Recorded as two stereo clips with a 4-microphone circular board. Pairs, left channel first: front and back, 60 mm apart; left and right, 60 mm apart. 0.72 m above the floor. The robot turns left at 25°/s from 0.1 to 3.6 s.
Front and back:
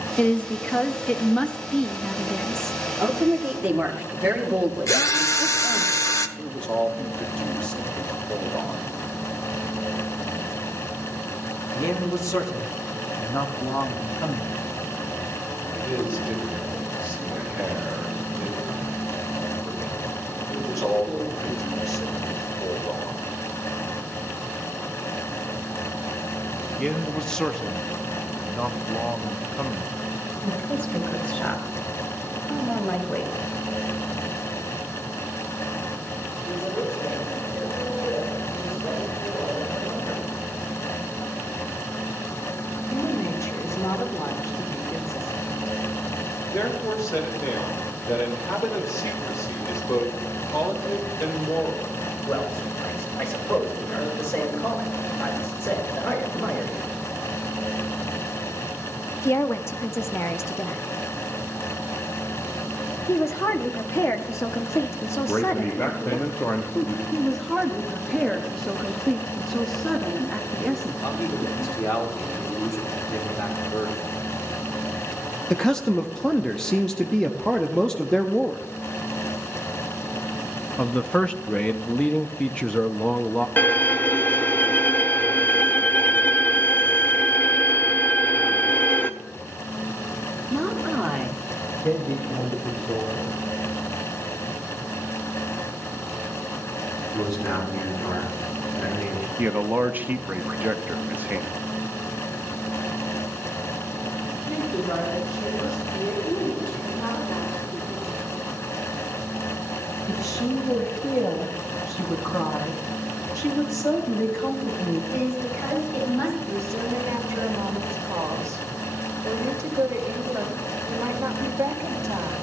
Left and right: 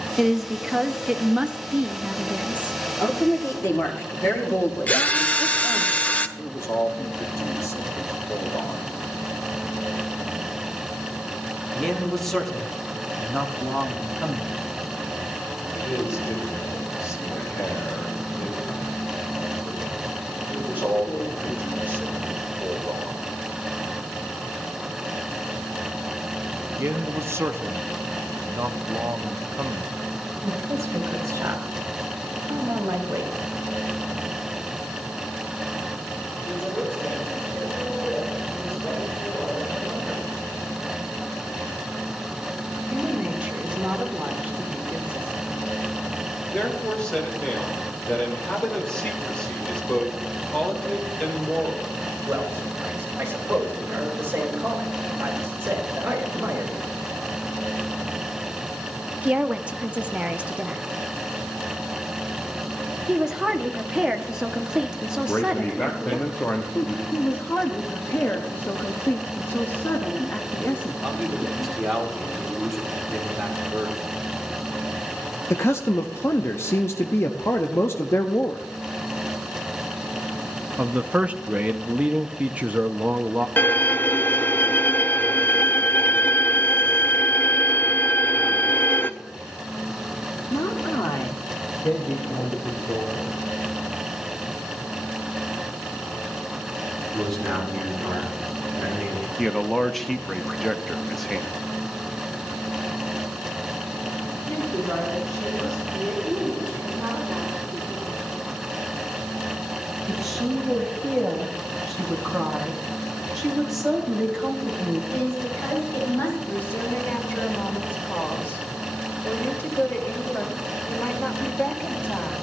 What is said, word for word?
It is because it must be that it is. Ultimately, they marched very boldly. It was all he could do simply to hold on. The end was certain, and not long in coming. It is difficult to see the hair moving. It was all he could do simply to hold on. The end was certain, and not long in coming. That's a good shot. Oh, more likely. Human nature is not obliged to be consistent. Therefore set it down that an habit of secrecy is both politic and moral. Well, I, I suppose we are of the same calling, I must say, that I admire you. Pierre went to Princess Mary's to dinner. He was hardly prepared for so complete and so Great sudden. The back payments are included. He was hardly prepared for so complete and so sudden an acquiescence. Not even the bestiality and the illusion to give her back to birth. The custom of plunder seems to be a part of most of their war. Of the first grade, the leading features are long locks. Can be found before it was now near dark, and I made it. He had a large heat ray projector in his hand. Chances are that she must be a English is not allowed to be consistent. If she were here, she would cry. She would certainly comfort me. It is because it must be. Resuming after a moment's pause. Were you to go to England, you might not be back in time.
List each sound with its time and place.
0.2 s a woman speaking: 5° right, 1.0 m; by 2.8 s 70° right, 1.0 m
3.0 s a woman speaking: 130° left, 2 m; by 5.9 s 115° left, 2 m
4.9 s a drill: 25° left, 0.7 m
6.4 s a man speaking: 70° left, 1.6 m
11.7 s a man speaking: 10° left, 1.7 m
15.7 s a man speaking: 115° left, 2.5 m
20.5 s a man speaking: 30° right, 2.5 m
26.7 s a man speaking: 75° right, 0.8 m
30.4 s a woman speaking: 60° right, 2 m
36.4 s a man speaking: 35° left, 6 m
42.9 s a woman speaking: 25° right, 1.9 m
46.5 s a man speaking: 20° left, 3.5 m
52.3 s a man speaking: 35° right, 4 m
59.2 s a woman speaking: 25° right, 0.7 m
63.1 s a woman speaking: 15° right, 1.0 m
65.2 s a man speaking: 40° left, 1.0 m
67.1 s a woman speaking: 80° left, 1.2 m
71.0 s a man speaking: straight ahead, 2.5 m
75.5 s a man speaking: 75° left, 0.6 m
80.8 s a man speaking: 50° right, 0.5 m
83.6 s a violin: 45° left, 0.6 m
90.5 s a woman speaking: 90° left, 1.6 m
91.8 s a man speaking: 60° left, 3 m
97.1 s a man speaking: straight ahead, 7.5 m
99.4 s a man speaking: 175° left, 0.7 m
104.4 s a woman speaking: 10° left, 6 m
106.2 s a woman speaking: 20° right, 6 m
110.1 s a woman speaking: 5° right, 3.5 m
115.1 s a woman speaking: 40° left, 6.5 m
116.5 s a woman speaking: 145° left, 2 m